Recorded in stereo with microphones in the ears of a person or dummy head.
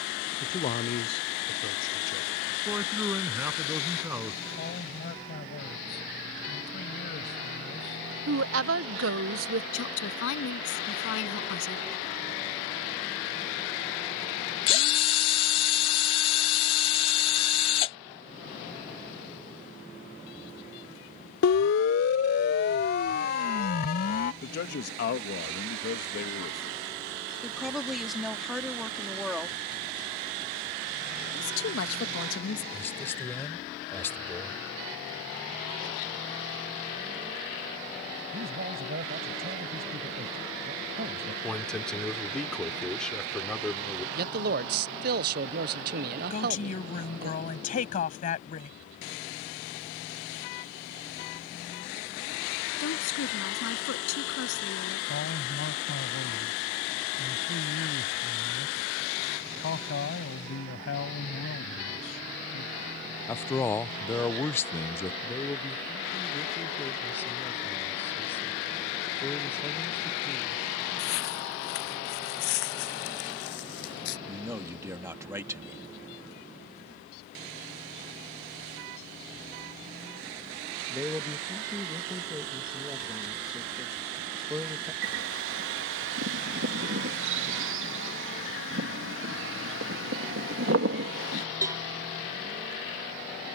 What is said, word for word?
The two armies approached each other. So I threw in half a dozen cows. All mark my words. In three years from this. Whoever goes with Jock to refinements and frying hot butter. The judges outlawed them because they were... There probably is no harder work in the world. It's too much for Bontemans. Is this the end? Asked the boy. These balls of earth are terrible people. One tempting little decoy fish after another. Yet the Lord still showed mercy to me and upheld me. Go to your room, girl, and take off that ring. Don't scrutinize my foot too closely, Lily. Always mark my words. In three years from this, Hawkeye will be a hell in the wilderness. After all, there are worse things that they will be happy with their greatness and happiness. For it is heaven's decree. You know you dare not write to me. They will be happy with their greatness and happiness. For it is heaven's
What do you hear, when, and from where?
0.4 s a man speaking: 20° left (ahead or behind); by 2.4 s 65° left (ahead or behind)
2.6 s a man speaking: 10° right (ahead or behind)
4.6 s a man speaking: 60° left (ahead or behind)
8.3 s a woman speaking: 90° right
9.7 s a woman speaking: 80° left
14.7 s a drill: 35° left (ahead or behind)
21.4 s a siren: 80° left; by 24.3 s 55° left (ahead or behind)
24.4 s a man speaking: 65° left (ahead or behind)
27.4 s a woman speaking: centre (ahead or behind)
31.3 s a woman speaking: 75° left (ahead or behind)
32.7 s a man speaking: 10° left (ahead or behind)
38.3 s a man speaking: 50° right (ahead or behind)
41.4 s a man speaking: 5° left (ahead or behind)
44.1 s a man speaking: 55° right (ahead or behind)
46.3 s a woman speaking: 50° left (ahead or behind)
52.8 s a woman speaking: 80° left
55.1 s a man speaking: 75° left (ahead or behind)
63.3 s a man speaking: 10° left (ahead or behind)
65.2 s a man speaking: 10° left (ahead or behind)
71.0 s footsteps: 75° left (ahead or behind); by 74.2 s 60° left (ahead or behind)
74.3 s a man speaking: 15° right (ahead or behind)
80.9 s a man speaking: 5° right (ahead or behind)
85.0 s a bird: 75° right (ahead or behind)
91.6 s a cowbell: 15° right (ahead or behind)